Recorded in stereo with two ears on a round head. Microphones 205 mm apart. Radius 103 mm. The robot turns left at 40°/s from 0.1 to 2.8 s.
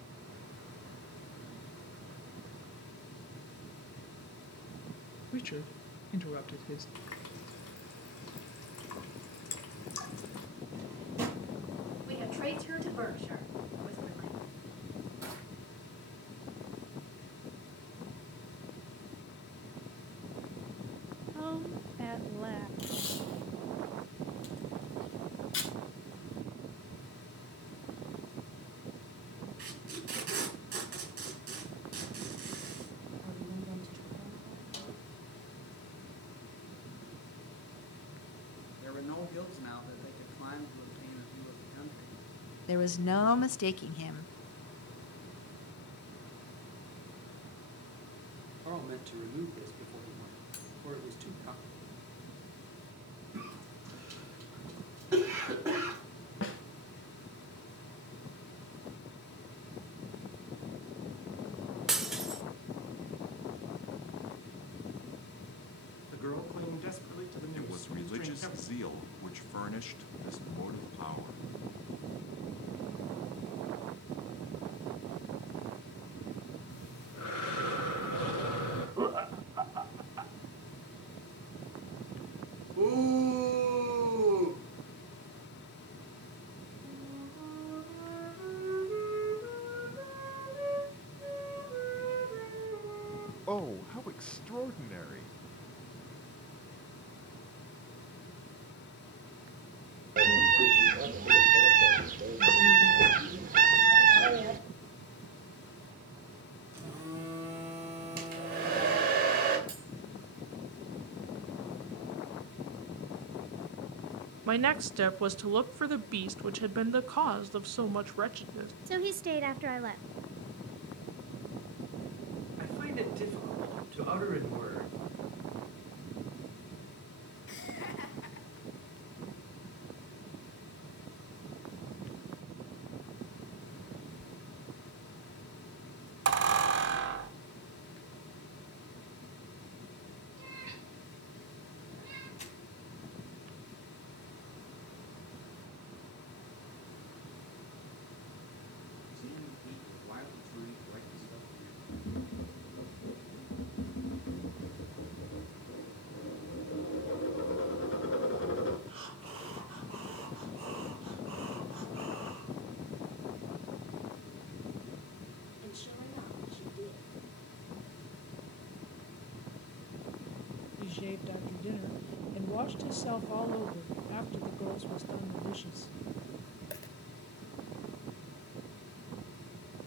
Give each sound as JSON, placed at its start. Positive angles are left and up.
{"t": 5.3, "sound": "a woman speaking", "side_deg": 40, "distance_m": 1.0}
{"t": 7.0, "sound": "a running tap", "side_deg": 75, "distance_m": 2.0}
{"t": 10.7, "sound": "a drawer", "side_deg": -10, "distance_m": 7.5}
{"t": 12.0, "sound": "a woman speaking", "side_deg": -10, "distance_m": 9.5}
{"t": 15.2, "sound": "crushing", "side_deg": -15, "distance_m": 7.0}
{"t": 21.3, "sound": "a woman speaking", "side_deg": -5, "distance_m": 0.5}
{"t": 22.8, "sound": "tape being pulled", "side_deg": 60, "distance_m": 3.0}
{"t": 29.6, "sound": "tape being pulled", "side_deg": -40, "distance_m": 7.5}
{"t": 33.2, "sound": "a woman speaking", "side_deg": -20, "distance_m": 5.0}
{"t": 34.7, "sound": "a snare drum", "side_deg": 30, "distance_m": 3.0}
{"t": 38.8, "sound": "a man speaking", "side_deg": 55, "distance_m": 1.9}
{"t": 42.7, "sound": "a woman speaking", "side_deg": 65, "distance_m": 0.5}
{"t": 48.6, "sound": "a man speaking", "side_deg": -30, "distance_m": 2.5}
{"t": 50.5, "sound": "cutlery clinking", "side_deg": 70, "distance_m": 2.5}
{"t": 53.3, "sound": "a cough", "side_deg": -10, "distance_m": 9.0}
{"t": 56.4, "sound": "a snare drum", "side_deg": 55, "distance_m": 1.6}
{"t": 61.9, "sound": "breaking glass", "side_deg": 0, "distance_m": 1.0}
{"t": 66.1, "sound": "a man speaking", "side_deg": 65, "distance_m": 2.5}
{"t": 67.6, "sound": "a man speaking", "side_deg": 65, "distance_m": 1.2}
{"t": 74.5, "sound": "a squeak", "side_deg": -15, "distance_m": 9.5}
{"t": 76.7, "sound": "breathing", "side_deg": 75, "distance_m": 4.0}
{"t": 79.0, "sound": "laughter", "side_deg": -15, "distance_m": 0.7}
{"t": 82.8, "sound": "a shout", "side_deg": -70, "distance_m": 2.0}
{"t": 86.8, "sound": "a flute", "side_deg": -10, "distance_m": 5.0}
{"t": 93.5, "sound": "a man speaking", "side_deg": 5, "distance_m": 0.5}
{"t": 100.2, "sound": "a scream", "side_deg": -35, "distance_m": 1.7}
{"t": 106.7, "sound": "a phone buzzing", "side_deg": -10, "distance_m": 6.0}
{"t": 108.2, "sound": "a hair dryer", "side_deg": -45, "distance_m": 5.5}
{"t": 109.7, "sound": "cutlery clinking", "side_deg": -25, "distance_m": 8.5}
{"t": 114.5, "sound": "a woman speaking", "side_deg": -80, "distance_m": 0.7}
{"t": 118.9, "sound": "a woman speaking", "side_deg": -40, "distance_m": 0.7}
{"t": 122.6, "sound": "a man speaking", "side_deg": -40, "distance_m": 5.0}
{"t": 127.5, "sound": "laughter", "side_deg": 55, "distance_m": 1.2}
{"t": 134.2, "sound": "a squeak", "side_deg": -50, "distance_m": 1.6}
{"t": 140.4, "sound": "a cat meowing", "side_deg": -15, "distance_m": 8.0}
{"t": 142.4, "sound": "crumpling", "side_deg": 30, "distance_m": 2.0}
{"t": 149.1, "sound": "a man speaking", "side_deg": 60, "distance_m": 2.5}
{"t": 151.9, "sound": "tapping", "side_deg": 55, "distance_m": 1.6}
{"t": 158.9, "sound": "breathing", "side_deg": -25, "distance_m": 7.5}
{"t": 165.6, "sound": "a woman speaking", "side_deg": 25, "distance_m": 3.0}
{"t": 170.8, "sound": "a woman speaking", "side_deg": 25, "distance_m": 0.6}
{"t": 176.7, "sound": "a dropped coin", "side_deg": 15, "distance_m": 0.7}